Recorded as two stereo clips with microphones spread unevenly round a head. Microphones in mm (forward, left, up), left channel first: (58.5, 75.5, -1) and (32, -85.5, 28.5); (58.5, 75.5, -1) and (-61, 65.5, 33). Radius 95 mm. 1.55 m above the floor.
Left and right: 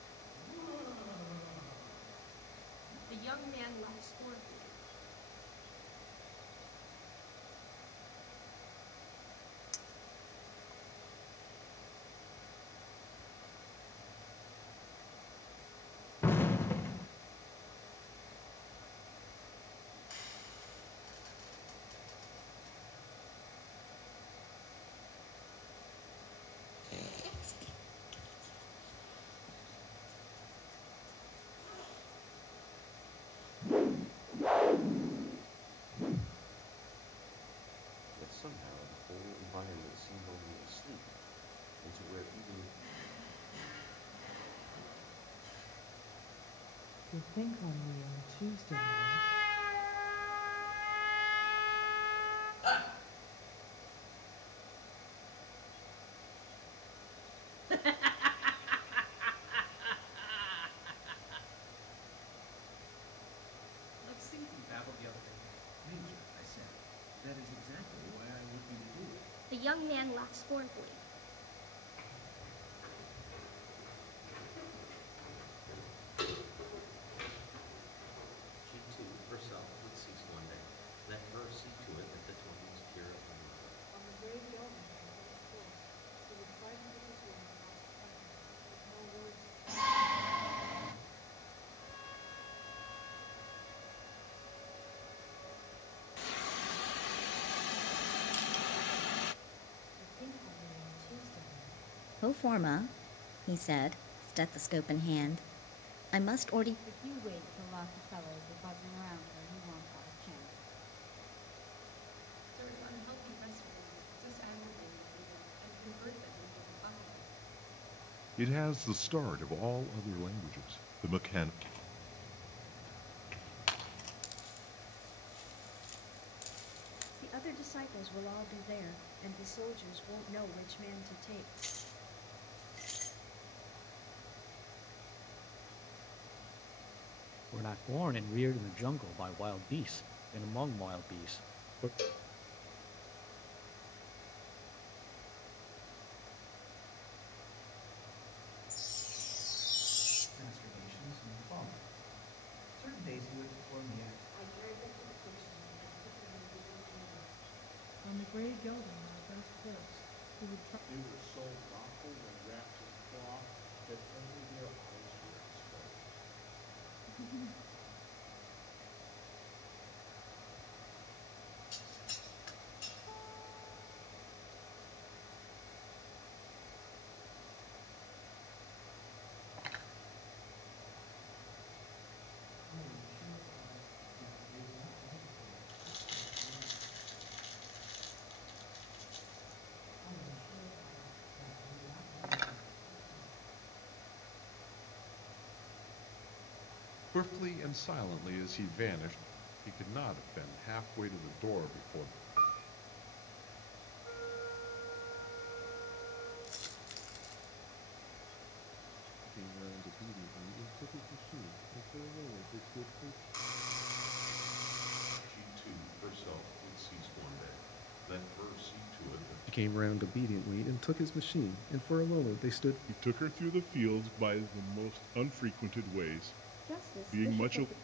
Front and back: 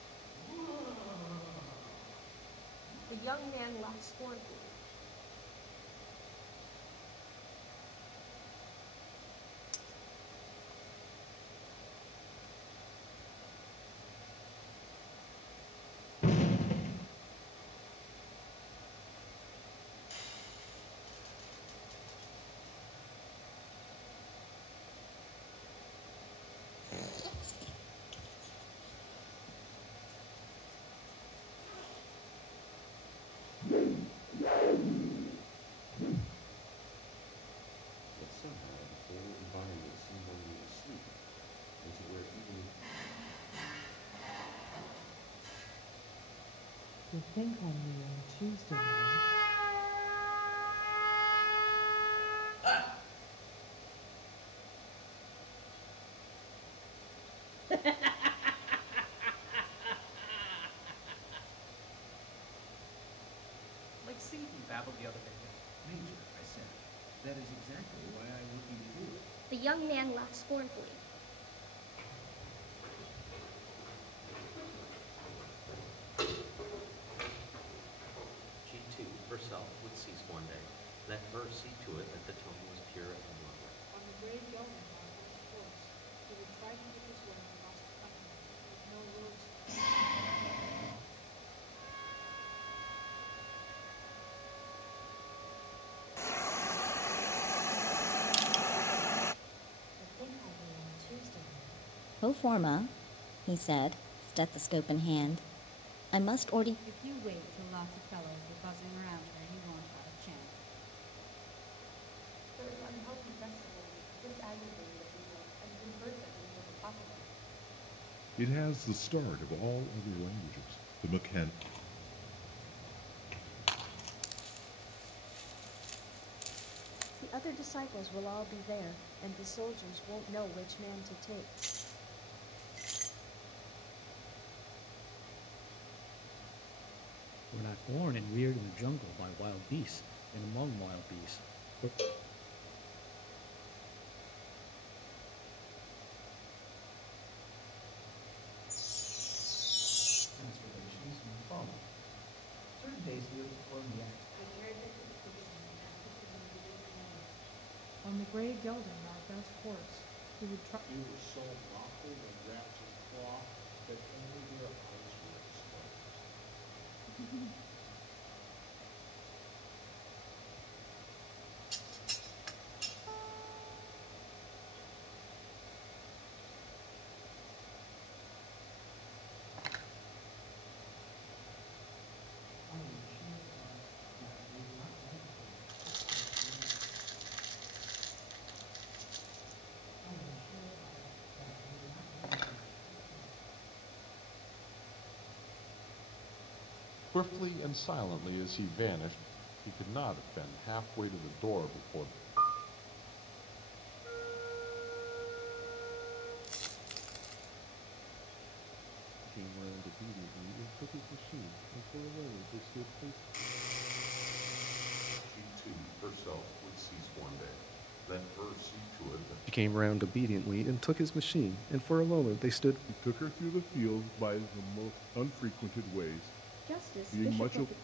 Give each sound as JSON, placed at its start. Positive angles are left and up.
{"t": 0.3, "sound": "laughter", "azimuth_deg": 60, "distance_m": 6.5}
{"t": 3.1, "sound": "a woman speaking", "azimuth_deg": 70, "distance_m": 2.5}
{"t": 9.7, "sound": "a clink", "azimuth_deg": 20, "distance_m": 0.6}
{"t": 16.2, "sound": "an explosion", "azimuth_deg": -5, "distance_m": 0.7}
{"t": 20.1, "sound": "frying", "azimuth_deg": 40, "distance_m": 7.5}
{"t": 26.8, "sound": "footsteps", "azimuth_deg": 95, "distance_m": 1.6}
{"t": 33.6, "sound": "a whoosh", "azimuth_deg": -15, "distance_m": 0.7}
{"t": 38.2, "sound": "a man speaking", "azimuth_deg": -45, "distance_m": 2.5}
{"t": 42.8, "sound": "a drawer", "azimuth_deg": 105, "distance_m": 3.0}
{"t": 47.1, "sound": "a woman speaking", "azimuth_deg": 40, "distance_m": 1.1}
{"t": 48.7, "sound": "a trumpet", "azimuth_deg": 65, "distance_m": 3.0}
{"t": 52.6, "sound": "a shout", "azimuth_deg": 30, "distance_m": 9.0}
{"t": 57.7, "sound": "laughter", "azimuth_deg": -115, "distance_m": 1.3}
{"t": 64.0, "sound": "a man speaking", "azimuth_deg": 90, "distance_m": 4.0}
{"t": 65.8, "sound": "a man speaking", "azimuth_deg": -140, "distance_m": 2.5}
{"t": 69.5, "sound": "a woman speaking", "azimuth_deg": -140, "distance_m": 1.0}
{"t": 72.0, "sound": "footsteps", "azimuth_deg": 50, "distance_m": 9.0}
{"t": 78.7, "sound": "a man speaking", "azimuth_deg": 110, "distance_m": 4.5}
{"t": 83.9, "sound": "a woman speaking", "azimuth_deg": 155, "distance_m": 4.0}
{"t": 89.7, "sound": "a shout", "azimuth_deg": -15, "distance_m": 2.5}
{"t": 91.7, "sound": "a trumpet", "azimuth_deg": 140, "distance_m": 4.0}
{"t": 96.2, "sound": "a hiss", "azimuth_deg": 75, "distance_m": 0.5}
{"t": 98.3, "sound": "crushing", "azimuth_deg": 165, "distance_m": 0.8}
{"t": 100.0, "sound": "a woman speaking", "azimuth_deg": 135, "distance_m": 6.5}
{"t": 102.2, "sound": "a woman speaking", "azimuth_deg": 55, "distance_m": 0.5}
{"t": 106.8, "sound": "a woman speaking", "azimuth_deg": 180, "distance_m": 1.7}
{"t": 112.5, "sound": "a woman speaking", "azimuth_deg": -90, "distance_m": 3.5}
{"t": 118.4, "sound": "a man speaking", "azimuth_deg": -25, "distance_m": 0.6}
{"t": 121.6, "sound": "tearing paper", "azimuth_deg": 40, "distance_m": 3.0}
{"t": 124.2, "sound": "a pop", "azimuth_deg": 100, "distance_m": 1.9}
{"t": 127.2, "sound": "a woman speaking", "azimuth_deg": 65, "distance_m": 1.4}
{"t": 131.6, "sound": "keys jangling", "azimuth_deg": -165, "distance_m": 0.5}
{"t": 137.5, "sound": "a man speaking", "azimuth_deg": -10, "distance_m": 0.6}
{"t": 142.0, "sound": "a cowbell", "azimuth_deg": 50, "distance_m": 0.6}
{"t": 148.7, "sound": "a chime", "azimuth_deg": 40, "distance_m": 1.2}
{"t": 150.4, "sound": "a man speaking", "azimuth_deg": 55, "distance_m": 6.0}
{"t": 154.3, "sound": "a woman speaking", "azimuth_deg": 20, "distance_m": 5.5}
{"t": 158.0, "sound": "a woman speaking", "azimuth_deg": 125, "distance_m": 1.9}
{"t": 160.9, "sound": "a man speaking", "azimuth_deg": 175, "distance_m": 3.5}
{"t": 167.1, "sound": "a giggle", "azimuth_deg": 35, "distance_m": 1.6}
{"t": 171.7, "sound": "scissors", "azimuth_deg": 100, "distance_m": 4.0}
{"t": 173.1, "sound": "a guitar", "azimuth_deg": 130, "distance_m": 6.5}
{"t": 179.6, "sound": "cutlery clinking", "azimuth_deg": -160, "distance_m": 0.8}
{"t": 182.7, "sound": "a man speaking", "azimuth_deg": 75, "distance_m": 9.5}
{"t": 185.7, "sound": "crumpling", "azimuth_deg": 145, "distance_m": 2.5}
{"t": 190.0, "sound": "a man speaking", "azimuth_deg": 45, "distance_m": 8.5}
{"t": 192.2, "sound": "cutlery clinking", "azimuth_deg": -65, "distance_m": 0.8}
{"t": 197.1, "sound": "a man speaking", "azimuth_deg": 55, "distance_m": 1.1}
{"t": 202.4, "sound": "a piano", "azimuth_deg": -125, "distance_m": 0.5}
{"t": 204.0, "sound": "a flute", "azimuth_deg": 70, "distance_m": 9.5}
{"t": 206.4, "sound": "a dropped coin", "azimuth_deg": 95, "distance_m": 3.0}
{"t": 209.2, "sound": "a man speaking", "azimuth_deg": 170, "distance_m": 0.7}
{"t": 213.3, "sound": "a buzzer", "azimuth_deg": 10, "distance_m": 5.0}
{"t": 215.3, "sound": "a man speaking", "azimuth_deg": 70, "distance_m": 5.0}
{"t": 219.5, "sound": "a man speaking", "azimuth_deg": 105, "distance_m": 0.6}
{"t": 222.9, "sound": "a man speaking", "azimuth_deg": -60, "distance_m": 0.5}
{"t": 226.7, "sound": "a woman speaking", "azimuth_deg": 170, "distance_m": 1.0}